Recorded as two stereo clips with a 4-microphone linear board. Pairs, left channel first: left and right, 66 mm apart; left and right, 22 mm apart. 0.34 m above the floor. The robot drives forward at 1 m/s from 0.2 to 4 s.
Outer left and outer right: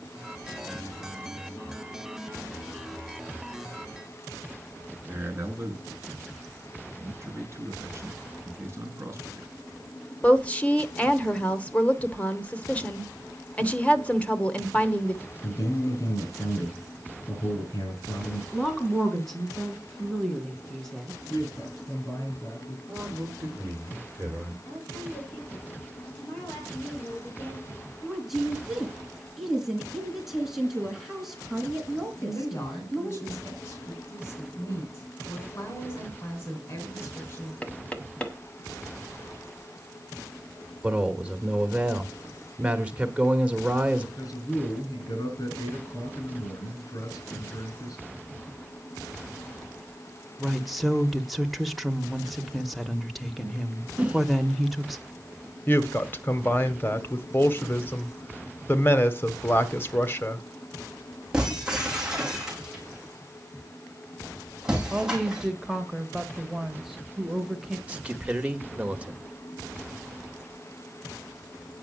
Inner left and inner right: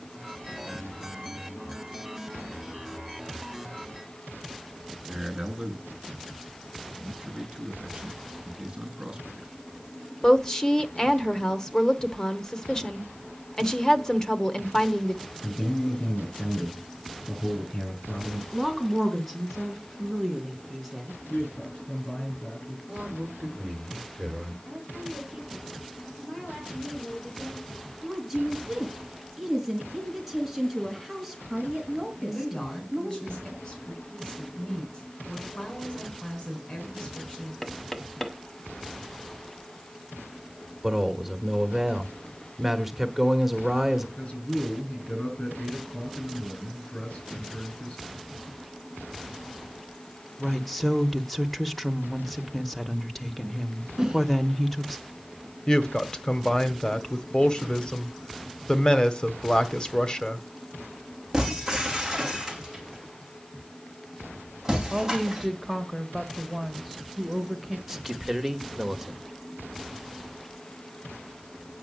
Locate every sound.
5.1 s a man speaking: 40° right (ahead or behind), 4.5 m
10.2 s a woman speaking: 20° left (ahead or behind), 1.0 m
15.4 s a man speaking: 55° left (ahead or behind), 4.5 m
18.5 s a woman speaking: 5° left (ahead or behind), 3 m
21.3 s a woman speaking: 55° left (ahead or behind), 5 m
22.9 s a man speaking: 25° right (ahead or behind), 5 m
24.6 s a woman speaking: 30° left (ahead or behind), 7.5 m
28.0 s a woman speaking: 5° right (ahead or behind), 3.5 m
32.2 s a woman speaking: 35° left (ahead or behind), 4 m
37.6 s knocking: 20° left (ahead or behind), 1.4 m
40.8 s a man speaking: 20° right (ahead or behind), 1.5 m
44.2 s a man speaking: 55° left (ahead or behind), 4.5 m
50.4 s a woman speaking: centre (ahead or behind), 1.0 m
54.0 s a whoosh: 20° right (ahead or behind), 0.6 m
55.7 s a woman speaking: 30° left (ahead or behind), 1.4 m
61.3 s breaking glass: 10° right (ahead or behind), 4.5 m
64.9 s a woman speaking: 10° right (ahead or behind), 1.3 m
67.9 s a man speaking: 20° right (ahead or behind), 0.9 m